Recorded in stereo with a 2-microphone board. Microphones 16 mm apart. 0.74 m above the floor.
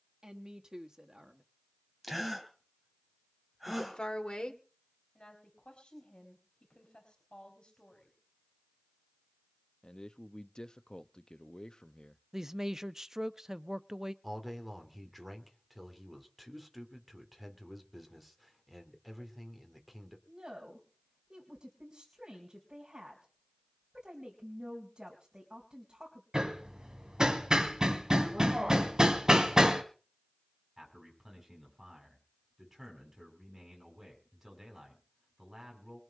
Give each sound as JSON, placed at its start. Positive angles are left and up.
{"t": 0.2, "sound": "a woman speaking", "side_deg": -45, "distance_m": 1.4}
{"t": 2.0, "sound": "a gasp", "side_deg": 0, "distance_m": 2.5}
{"t": 3.7, "sound": "a woman speaking", "side_deg": 70, "distance_m": 2.5}
{"t": 5.2, "sound": "a woman speaking", "side_deg": 75, "distance_m": 4.0}
{"t": 9.8, "sound": "a man speaking", "side_deg": 40, "distance_m": 0.7}
{"t": 12.3, "sound": "a man speaking", "side_deg": -35, "distance_m": 0.6}
{"t": 14.2, "sound": "a man speaking", "side_deg": 0, "distance_m": 2.5}
{"t": 20.3, "sound": "a woman speaking", "side_deg": -50, "distance_m": 4.0}
{"t": 26.3, "sound": "hammering", "side_deg": -40, "distance_m": 2.0}
{"t": 30.8, "sound": "a man speaking", "side_deg": -15, "distance_m": 6.0}